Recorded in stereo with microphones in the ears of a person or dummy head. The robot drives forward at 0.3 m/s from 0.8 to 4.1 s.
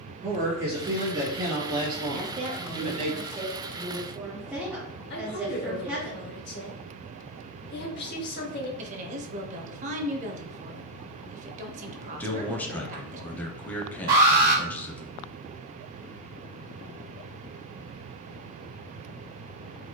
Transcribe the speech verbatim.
Horror is a feeling that cannot last long. At that moment, as if you were born fell, as if from heaven. You ever see something? If it is, we'll build a fine new building for it. If it don't seem to prosper, Dill Warstrike, or their queer camp in the trenches of the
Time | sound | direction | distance
0.2 | a man speaking | 20° right (ahead or behind) | 1.5 m
2.1 | a woman speaking | 25° right (ahead or behind) | 0.5 m
5.1 | a woman speaking | 45° left (ahead or behind) | 1.0 m
8.8 | a woman speaking | 35° right (ahead or behind) | 0.5 m
12.2 | a man speaking | 15° left (ahead or behind) | 0.5 m
14.1 | an alarm | 55° right (ahead or behind) | 1.2 m